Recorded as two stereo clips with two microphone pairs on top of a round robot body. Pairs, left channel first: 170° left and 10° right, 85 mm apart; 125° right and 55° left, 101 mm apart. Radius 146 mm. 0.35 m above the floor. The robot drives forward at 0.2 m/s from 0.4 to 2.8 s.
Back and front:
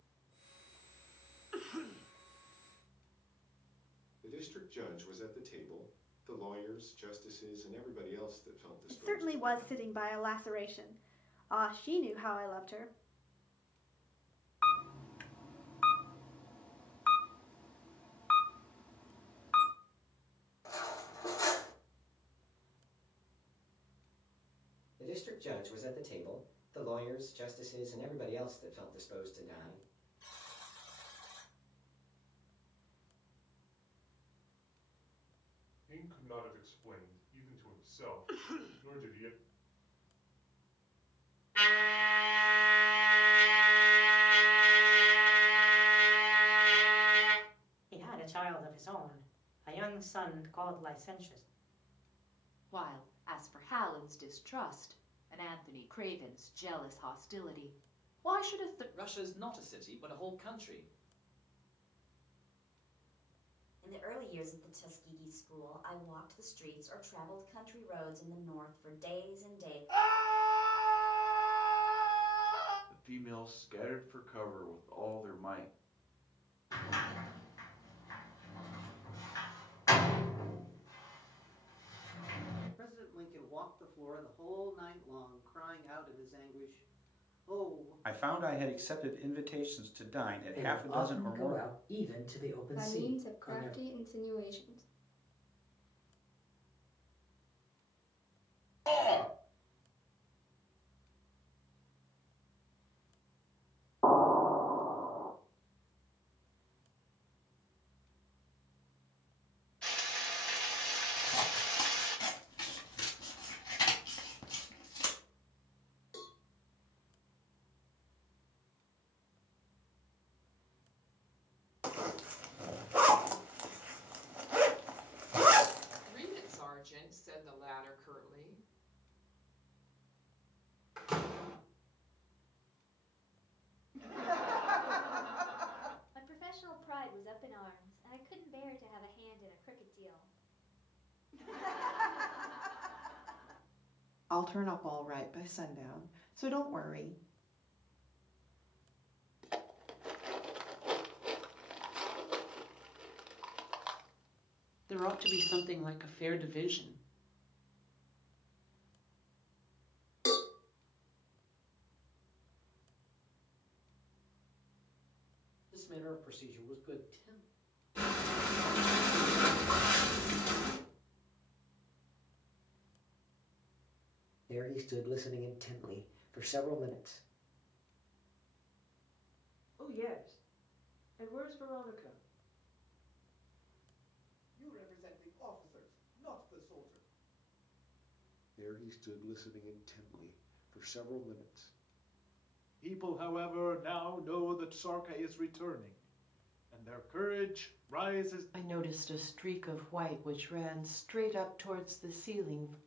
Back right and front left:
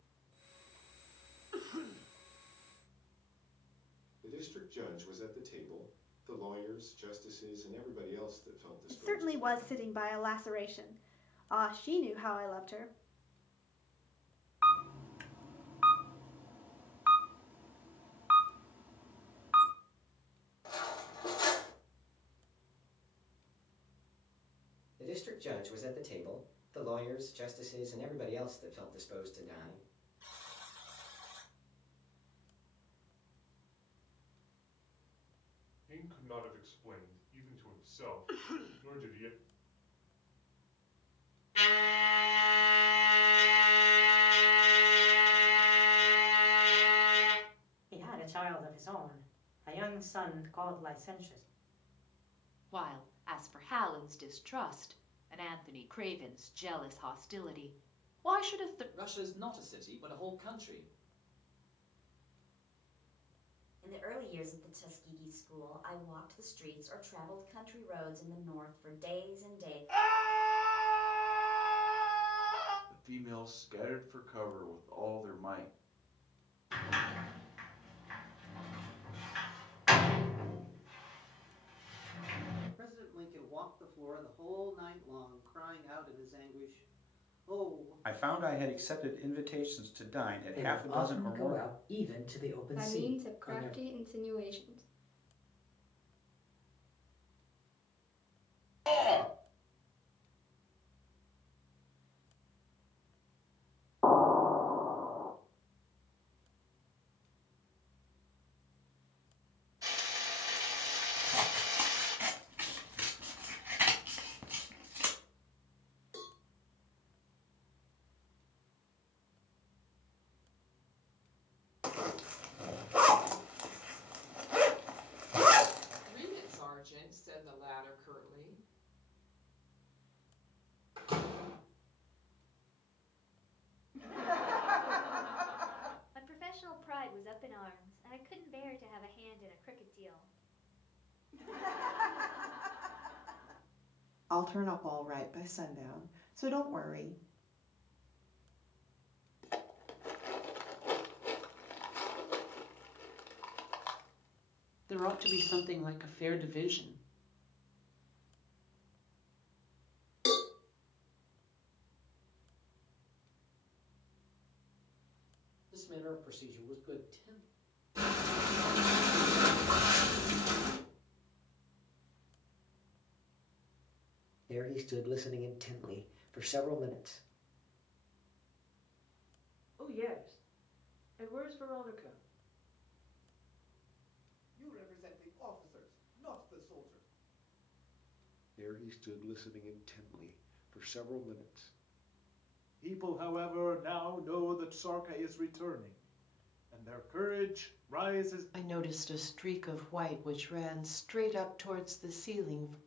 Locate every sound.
1.5 s a cough: 60° left, 1.0 m; by 2.1 s 75° left, 1.0 m
4.2 s a man speaking: 95° left, 1.9 m
8.9 s a woman speaking: 140° right, 0.8 m
14.6 s a camera shutter: 115° left, 0.9 m
20.6 s cutlery clinking: 145° right, 0.7 m
25.0 s a man speaking: 150° left, 2.5 m
30.2 s a buzzer: 125° left, 3 m
35.9 s a man speaking: 150° left, 2.5 m
38.3 s a cough: 75° right, 0.8 m
41.5 s a trumpet: 120° right, 1.1 m
47.9 s a man speaking: 100° left, 1.5 m
52.7 s a woman speaking: 140° left, 1.0 m
58.9 s a man speaking: 95° left, 1.8 m
63.8 s a woman speaking: 125° left, 2.5 m
69.9 s a scream: 160° left, 2.5 m
72.9 s a man speaking: 100° left, 1.3 m
76.7 s a sliding door: 150° left, 1.6 m
82.8 s a man speaking: 110° left, 1.4 m
88.0 s a man speaking: straight ahead, 1.1 m
90.6 s a man speaking: 165° right, 1.5 m
92.8 s a woman speaking: 135° left, 1.2 m
98.9 s a shout: 145° left, 1.2 m
104.0 s an explosion: 160° left, 1.2 m
109.8 s frying: 95° left, 1.9 m
111.2 s scissors: 125° left, 0.5 m
116.1 s a cowbell: 120° left, 0.8 m
121.8 s a zipper: 10° right, 1.0 m
126.1 s a woman speaking: 80° left, 1.8 m
131.0 s a door slam: 75° left, 1.2 m
133.9 s laughter: straight ahead, 0.9 m
136.2 s a woman speaking: 170° left, 1.3 m
141.3 s laughter: 85° left, 1.2 m
144.3 s a woman speaking: 105° left, 1.0 m
149.4 s dishes clattering: 75° right, 0.6 m
154.9 s a woman speaking: 125° right, 1.0 m
160.2 s a cowbell: 135° right, 0.8 m
165.7 s a man speaking: 105° left, 2.5 m
167.9 s breathing: 110° left, 2.5 m
174.5 s a man speaking: 140° left, 1.5 m
179.8 s a woman speaking: 135° left, 1.3 m
184.6 s a man speaking: 150° left, 2.5 m
188.6 s a man speaking: 170° left, 0.9 m
192.8 s a man speaking: 100° left, 0.9 m
198.5 s a woman speaking: 40° right, 0.9 m